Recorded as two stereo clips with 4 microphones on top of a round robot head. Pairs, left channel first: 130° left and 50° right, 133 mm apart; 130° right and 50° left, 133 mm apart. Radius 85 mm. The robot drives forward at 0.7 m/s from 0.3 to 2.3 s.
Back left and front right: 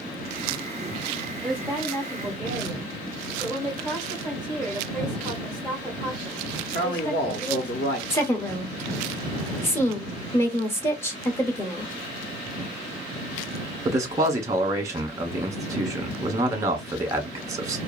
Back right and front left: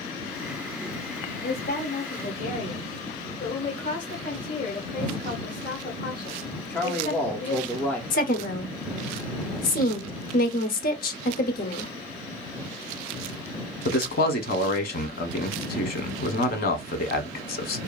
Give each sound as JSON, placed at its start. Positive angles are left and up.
{"t": 1.4, "sound": "a woman speaking", "azimuth_deg": -135, "distance_m": 0.6}
{"t": 6.7, "sound": "a man speaking", "azimuth_deg": 150, "distance_m": 0.8}
{"t": 8.1, "sound": "a woman speaking", "azimuth_deg": -155, "distance_m": 0.8}
{"t": 13.8, "sound": "a man speaking", "azimuth_deg": -115, "distance_m": 0.9}